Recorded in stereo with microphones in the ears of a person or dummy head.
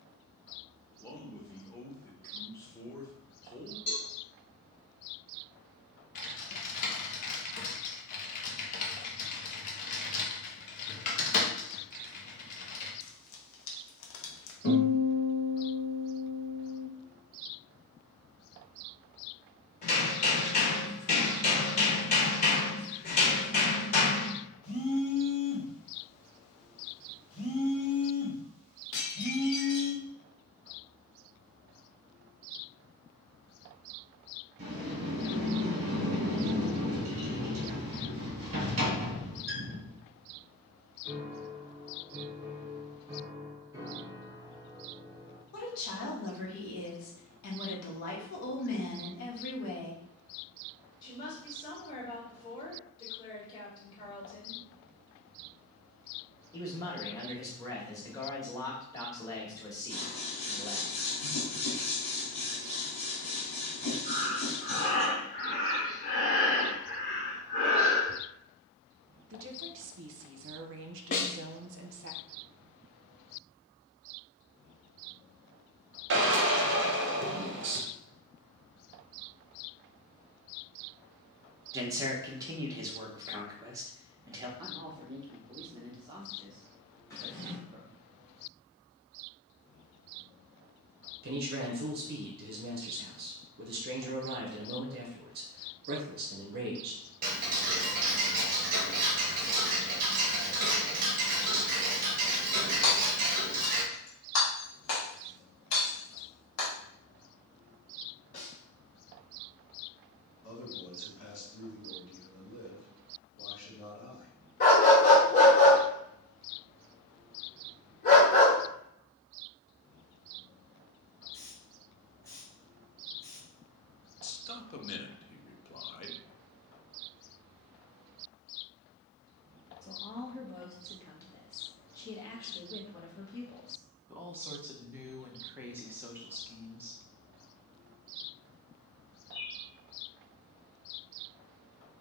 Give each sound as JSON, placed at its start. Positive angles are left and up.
{"t": 0.9, "sound": "a man speaking", "side_deg": 15, "distance_m": 0.9}
{"t": 3.9, "sound": "a cowbell", "side_deg": 15, "distance_m": 1.9}
{"t": 6.2, "sound": "typing on a keyboard", "side_deg": 40, "distance_m": 0.9}
{"t": 13.0, "sound": "frying", "side_deg": 80, "distance_m": 0.9}
{"t": 14.6, "sound": "a guitar", "side_deg": 55, "distance_m": 2.0}
{"t": 19.8, "sound": "hammering", "side_deg": 45, "distance_m": 1.5}
{"t": 24.6, "sound": "a phone buzzing", "side_deg": 30, "distance_m": 1.7}
{"t": 28.9, "sound": "dishes clattering", "side_deg": 60, "distance_m": 1.4}
{"t": 34.6, "sound": "a sliding door", "side_deg": -40, "distance_m": 1.6}
{"t": 41.0, "sound": "a piano", "side_deg": -15, "distance_m": 0.7}
{"t": 45.5, "sound": "a woman speaking", "side_deg": 85, "distance_m": 1.3}
{"t": 51.0, "sound": "a woman speaking", "side_deg": 25, "distance_m": 1.8}
{"t": 56.5, "sound": "a man speaking", "side_deg": 20, "distance_m": 1.3}
{"t": 59.9, "sound": "scissors", "side_deg": 30, "distance_m": 2.0}
{"t": 64.0, "sound": "breathing", "side_deg": 65, "distance_m": 2.0}
{"t": 69.3, "sound": "a woman speaking", "side_deg": -65, "distance_m": 0.8}
{"t": 71.1, "sound": "a snare drum", "side_deg": 40, "distance_m": 0.6}
{"t": 76.1, "sound": "a drill", "side_deg": -55, "distance_m": 0.8}
{"t": 81.7, "sound": "a man speaking", "side_deg": -20, "distance_m": 0.9}
{"t": 84.6, "sound": "a man speaking", "side_deg": -25, "distance_m": 0.7}
{"t": 87.1, "sound": "a drawer", "side_deg": 20, "distance_m": 1.0}
{"t": 91.2, "sound": "a man speaking", "side_deg": -50, "distance_m": 0.7}
{"t": 97.2, "sound": "ticking", "side_deg": -45, "distance_m": 1.0}
{"t": 102.8, "sound": "hammering", "side_deg": 75, "distance_m": 1.6}
{"t": 108.3, "sound": "a snare drum", "side_deg": 35, "distance_m": 1.9}
{"t": 110.4, "sound": "a man speaking", "side_deg": 75, "distance_m": 2.0}
{"t": 114.6, "sound": "a dog barking", "side_deg": 40, "distance_m": 1.5}
{"t": 121.3, "sound": "a hiss", "side_deg": 20, "distance_m": 0.6}
{"t": 124.2, "sound": "a man speaking", "side_deg": 35, "distance_m": 0.7}
{"t": 129.8, "sound": "a woman speaking", "side_deg": 15, "distance_m": 1.3}
{"t": 134.1, "sound": "a woman speaking", "side_deg": -15, "distance_m": 0.8}
{"t": 139.3, "sound": "a bird", "side_deg": 80, "distance_m": 1.0}